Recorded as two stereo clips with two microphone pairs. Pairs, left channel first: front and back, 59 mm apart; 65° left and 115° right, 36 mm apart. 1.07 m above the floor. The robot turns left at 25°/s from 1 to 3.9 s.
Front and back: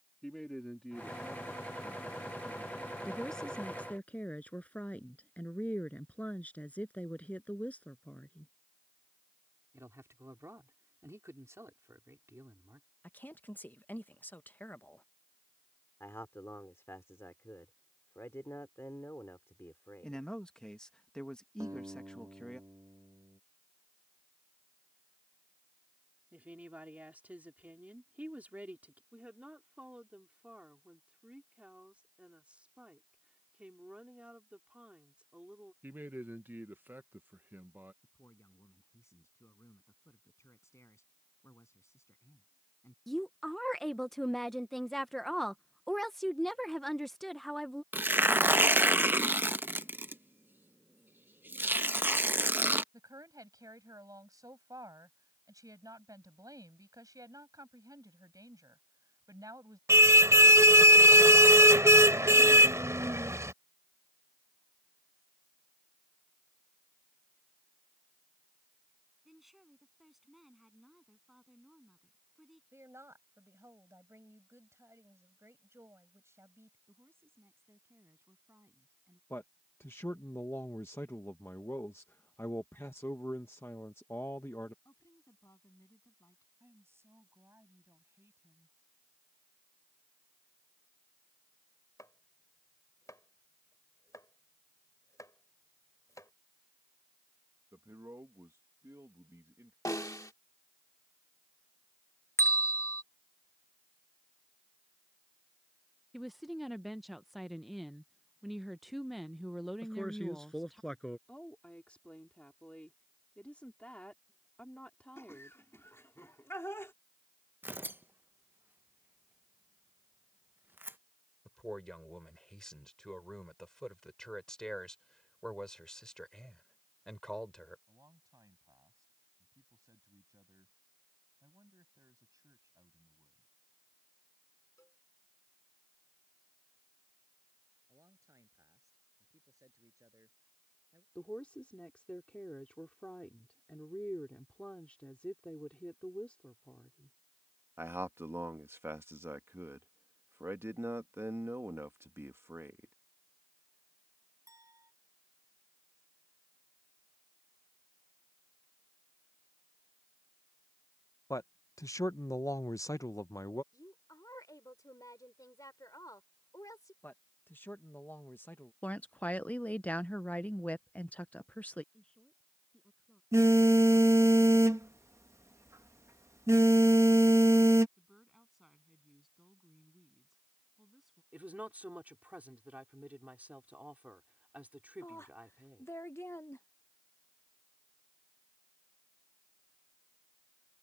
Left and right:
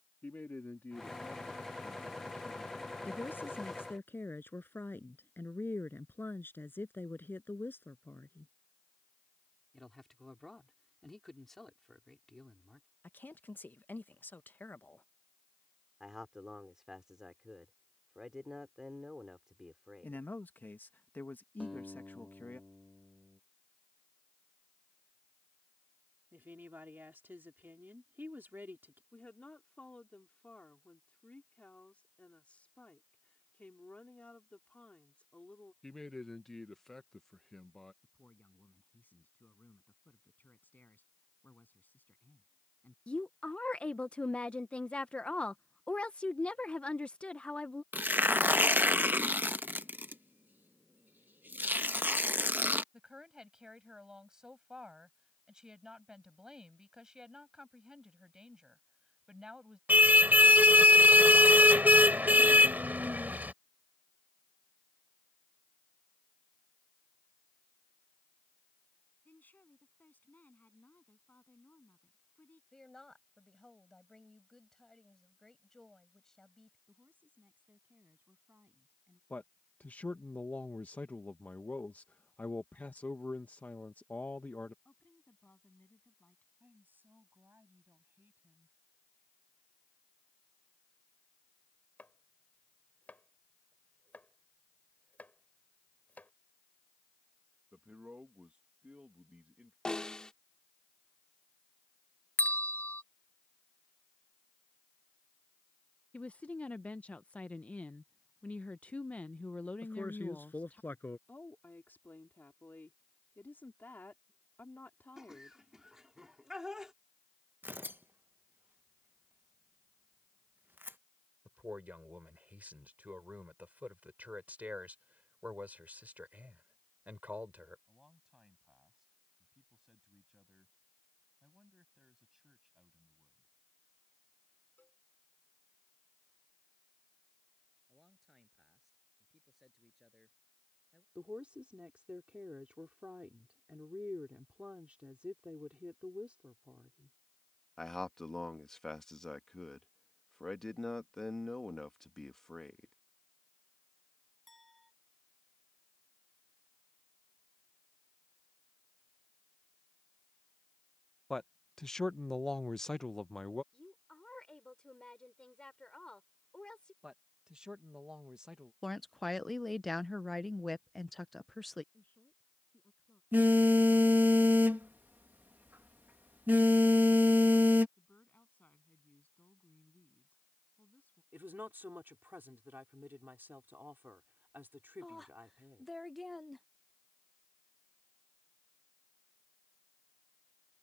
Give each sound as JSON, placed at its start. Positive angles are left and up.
{"t": 0.2, "sound": "a man speaking", "azimuth_deg": 80}
{"t": 3.0, "sound": "a woman speaking", "azimuth_deg": 90}
{"t": 9.7, "sound": "a man speaking", "azimuth_deg": 145}
{"t": 13.0, "sound": "a woman speaking", "azimuth_deg": 60}
{"t": 16.0, "sound": "a man speaking", "azimuth_deg": -40}
{"t": 20.0, "sound": "a man speaking", "azimuth_deg": 80}
{"t": 21.6, "sound": "a guitar", "azimuth_deg": 160}
{"t": 26.3, "sound": "a woman speaking", "azimuth_deg": -115}
{"t": 29.1, "sound": "a woman speaking", "azimuth_deg": 115}
{"t": 35.8, "sound": "a man speaking", "azimuth_deg": 135}
{"t": 38.0, "sound": "a man speaking", "azimuth_deg": 40}
{"t": 43.1, "sound": "a woman speaking", "azimuth_deg": 90}
{"t": 47.9, "sound": "tearing paper", "azimuth_deg": -125}
{"t": 52.9, "sound": "a woman speaking", "azimuth_deg": 175}
{"t": 59.9, "sound": "a car horn", "azimuth_deg": -145}
{"t": 69.2, "sound": "a woman speaking", "azimuth_deg": 95}
{"t": 72.7, "sound": "a woman speaking", "azimuth_deg": 140}
{"t": 76.9, "sound": "a woman speaking", "azimuth_deg": -130}
{"t": 79.3, "sound": "a man speaking", "azimuth_deg": 45}
{"t": 84.8, "sound": "a woman speaking", "azimuth_deg": 30}
{"t": 86.6, "sound": "a woman speaking", "azimuth_deg": -135}
{"t": 92.0, "sound": "chopping", "azimuth_deg": 25}
{"t": 97.7, "sound": "a man speaking", "azimuth_deg": -160}
{"t": 99.8, "sound": "a snare drum", "azimuth_deg": 0}
{"t": 102.4, "sound": "a bell", "azimuth_deg": 50}
{"t": 106.1, "sound": "a woman speaking", "azimuth_deg": 95}
{"t": 109.8, "sound": "a man speaking", "azimuth_deg": 85}
{"t": 111.3, "sound": "a woman speaking", "azimuth_deg": 70}
{"t": 115.2, "sound": "laughter", "azimuth_deg": -40}
{"t": 117.6, "sound": "tearing paper", "azimuth_deg": -125}
{"t": 121.5, "sound": "a man speaking", "azimuth_deg": -75}
{"t": 127.9, "sound": "a man speaking", "azimuth_deg": 170}
{"t": 134.8, "sound": "a cowbell", "azimuth_deg": 40}
{"t": 137.9, "sound": "a man speaking", "azimuth_deg": 160}
{"t": 141.2, "sound": "a woman speaking", "azimuth_deg": -65}
{"t": 147.8, "sound": "a man speaking", "azimuth_deg": 140}
{"t": 154.5, "sound": "a clink", "azimuth_deg": 155}
{"t": 161.3, "sound": "a man speaking", "azimuth_deg": -5}
{"t": 163.7, "sound": "a woman speaking", "azimuth_deg": 0}
{"t": 167.0, "sound": "a man speaking", "azimuth_deg": -50}
{"t": 168.8, "sound": "a woman speaking", "azimuth_deg": -5}
{"t": 171.9, "sound": "a woman speaking", "azimuth_deg": 75}
{"t": 173.3, "sound": "a phone buzzing", "azimuth_deg": -145}
{"t": 178.0, "sound": "a woman speaking", "azimuth_deg": 95}
{"t": 181.3, "sound": "a woman speaking", "azimuth_deg": -115}
{"t": 185.0, "sound": "a woman speaking", "azimuth_deg": -25}